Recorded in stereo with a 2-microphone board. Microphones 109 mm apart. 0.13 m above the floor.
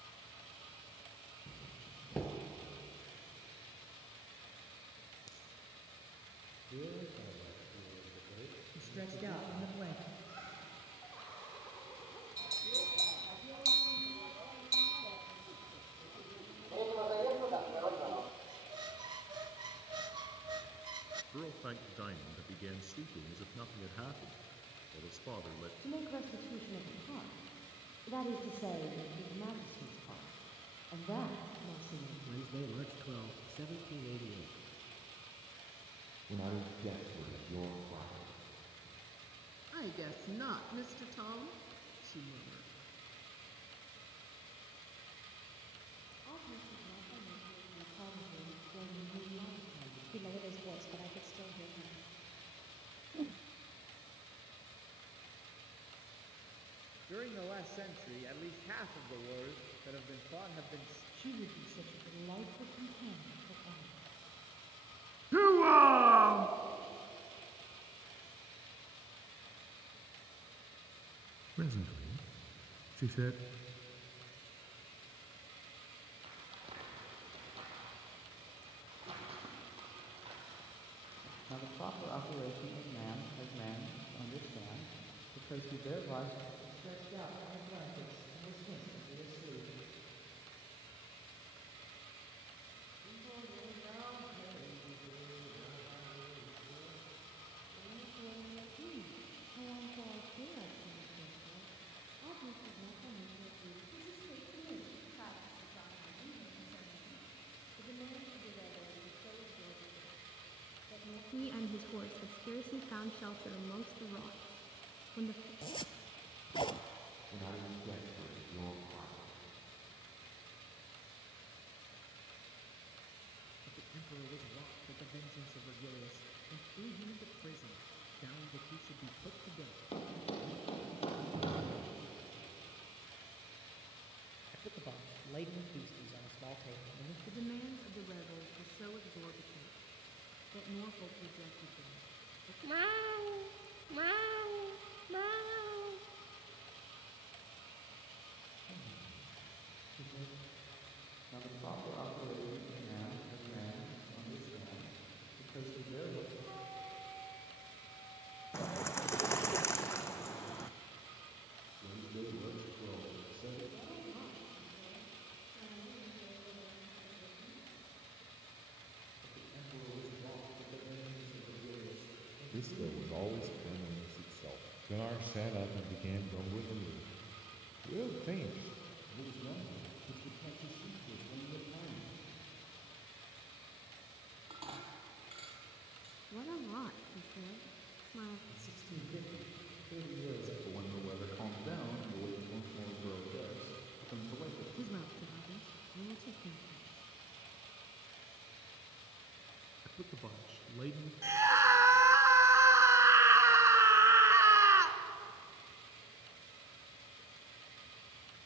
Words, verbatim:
Stretched out on the flank. Earl thanked Diamond and began sweeping as if nothing had happened, while his father let... To make restitution of the part. That is to say, His Majesty's part. And that, Monsignor... Wednesday, March twelfth, seventeen eighty-eight. When I guess what is your property. I guess not, Mister Tom, she murmured. He lowered his voice, but I could still hear him. During the last century, at least half of the wars that have been fought have been... She would be such a delightful companion for Emma. Hooah! Presently, she said, now the proper operation of man, as man understands, because he thereby stretched out on the blankets and was instantly asleep. This is Kate Smith. Proud to see John Hammond making so many. The demand for the railway was so exorbitant that he and his horse had scarcely found shelter amongst the rocks when the... When I was desperate as your property. But the Emperor was wroth at the vengeance of Virgilius and threw him into prison, vowing that he should be put to death. I put the bunch, laden with beasties, on a small table, and with the demands of the rebels were so exorbitant that Norfolk rejected them. But meow, meow, meow. She said, now the proper operation of man, as man understands, because he thereby... Wednesday, March twelfth, seven... Very much, monsieur. Shall I leave your further consideration? But the Emperor was wroth at the vengeance of Virgilius. This day was always cleanliness itself. Gunnar sat up and began grumbling anew. Well, thanks. There was nothing which would catch his sleepless when he looked round. What a rot, he said, smiling. sixteen fifty, thirty years. But when the weather calms down and the waves once more grow less, I come to like it. Very well, said Argus. I will take care of that. I put the bunch, laden with...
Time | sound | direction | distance
1.5 | a doorbell | 5° left (ahead or behind) | 3 m
5.3 | a finger snap | 35° left (ahead or behind) | 3 m
6.7 | a man speaking | 65° right (ahead or behind) | 3 m
8.8 | a man speaking | 30° right (ahead or behind) | 3 m
10.1 | laughter | 15° left (ahead or behind) | 5 m
12.4 | a bell | 35° right (ahead or behind) | 1.2 m
18.5 | a squeak | 50° right (ahead or behind) | 0.5 m
21.3 | a man speaking | 5° right (ahead or behind) | 1.5 m
25.8 | a woman speaking | 20° left (ahead or behind) | 4 m
32.3 | a man speaking | 20° right (ahead or behind) | 1.3 m
36.3 | a man speaking | 65° right (ahead or behind) | 3 m
39.7 | a woman speaking | 35° right (ahead or behind) | 1.7 m
46.2 | a woman speaking | 50° left (ahead or behind) | 4 m
48.0 | a woman speaking | 5° right (ahead or behind) | 4 m
50.1 | a woman speaking | 5° right (ahead or behind) | 3 m
53.1 | a whoosh | 50° right (ahead or behind) | 0.5 m
57.1 | a man speaking | 25° right (ahead or behind) | 1.7 m
61.1 | a woman speaking | 70° right (ahead or behind) | 3 m
65.3 | a shout | 20° right (ahead or behind) | 1.1 m
71.6 | a man speaking | 25° right (ahead or behind) | 1.1 m
76.2 | a rattle | 75° right (ahead or behind) | 5 m
81.5 | a man speaking | 20° left (ahead or behind) | 4 m
86.6 | a man speaking | 30° right (ahead or behind) | 5 m
93.0 | singing | 30° right (ahead or behind) | 5.5 m
98.8 | a woman speaking | 10° left (ahead or behind) | 3.5 m
102.2 | a woman speaking | 45° right (ahead or behind) | 3 m
103.9 | a woman speaking | 25° left (ahead or behind) | 7.5 m
107.8 | a woman speaking | 30° left (ahead or behind) | 4.5 m
111.3 | a woman speaking | 15° left (ahead or behind) | 1.2 m
115.6 | a zipper | 55° left (ahead or behind) | 0.8 m
117.3 | a man speaking | centre (ahead or behind) | 5 m
123.7 | a man speaking | 30° left (ahead or behind) | 1.4 m
129.9 | a thud | 70° left (ahead or behind) | 5 m
131.3 | a gunshot | 60° right (ahead or behind) | 2.5 m
134.5 | a man speaking | 15° left (ahead or behind) | 2.5 m
137.3 | a woman speaking | 20° left (ahead or behind) | 1.2 m
142.6 | a cat meowing | 55° right (ahead or behind) | 0.5 m
148.7 | a man speaking | 70° left (ahead or behind) | 4 m
151.3 | a man speaking | 25° left (ahead or behind) | 7 m
156.3 | a flute | 35° right (ahead or behind) | 8.5 m
158.5 | a bird | 25° left (ahead or behind) | 1.3 m
161.8 | a man speaking | 55° right (ahead or behind) | 6.5 m
163.7 | a woman speaking | 15° right (ahead or behind) | 8 m
169.2 | a man speaking | 65° right (ahead or behind) | 8 m
172.5 | a man speaking | 25° right (ahead or behind) | 2 m
174.9 | a man speaking | 15° right (ahead or behind) | 2.5 m
179.1 | a man speaking | 55° left (ahead or behind) | 5.5 m
184.5 | dishes clattering | 70° right (ahead or behind) | 2.5 m
186.3 | a woman speaking | 15° left (ahead or behind) | 1.1 m
188.5 | a man speaking | 30° right (ahead or behind) | 6.5 m
190.6 | a man speaking | 20° left (ahead or behind) | 5 m
194.7 | a woman speaking | 10° left (ahead or behind) | 1.6 m
199.8 | a man speaking | 5° right (ahead or behind) | 1.2 m
201.2 | a scream | 30° right (ahead or behind) | 1.7 m